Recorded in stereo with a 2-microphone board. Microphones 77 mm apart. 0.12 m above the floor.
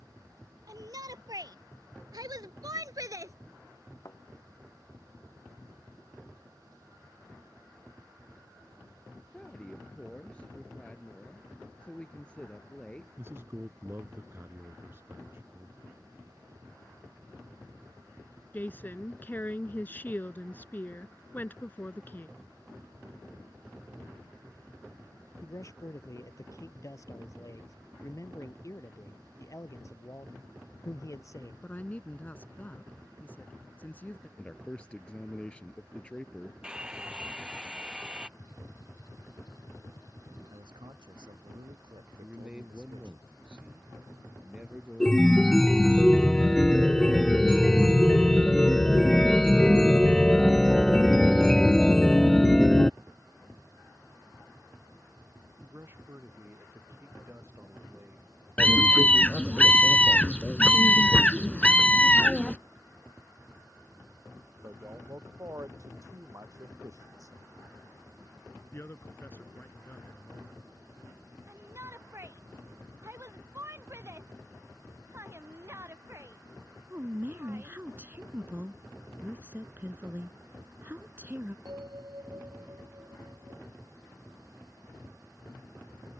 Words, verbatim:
I'm not afraid. I was born for this. Howdy, of course, replied Nora, so we can sit up late. Missus Gould loved the patio of her Scotch club. Jason, carrying his shield and spear, went before the king. He brushed furtively at the caked dust on his legs, remembering irritably the elegance of Walden, whom he had saved. But I needn't ask that, he said, since you've been... And our first examination of the Draper. I was conscious of the little clip. You remained one month, see? Never go... But don't look forward to too much of Christmas. The other professor brightened up. I'm not afraid. I was born for this. I am not afraid. Oh, Mary, how terrible. Ruth said pitifully. How terrible.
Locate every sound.
0.7 s a shout: 50° right (ahead or behind); by 3.4 s 40° right (ahead or behind)
4.0 s a thud: 40° left (ahead or behind)
9.3 s a woman speaking: 15° left (ahead or behind)
13.2 s a man speaking: 30° right (ahead or behind)
18.5 s a woman speaking: 25° left (ahead or behind)
25.4 s a man speaking: 45° left (ahead or behind)
31.6 s a woman speaking: 25° left (ahead or behind)
34.4 s a man speaking: 15° left (ahead or behind)
36.6 s a hair dryer: 10° right (ahead or behind)
38.4 s a gunshot: 50° left (ahead or behind)
40.5 s a man speaking: 75° right (ahead or behind)
42.2 s a man speaking: 15° right (ahead or behind)
45.0 s a chime: 10° left (ahead or behind)
55.6 s a man speaking: 35° right (ahead or behind)
58.6 s a scream: 15° left (ahead or behind)
64.6 s a man speaking: 40° right (ahead or behind)
68.7 s a man speaking: 30° left (ahead or behind)
71.5 s a shout: 35° right (ahead or behind)
76.9 s a woman speaking: 25° right (ahead or behind)
81.7 s a bell: 60° right (ahead or behind)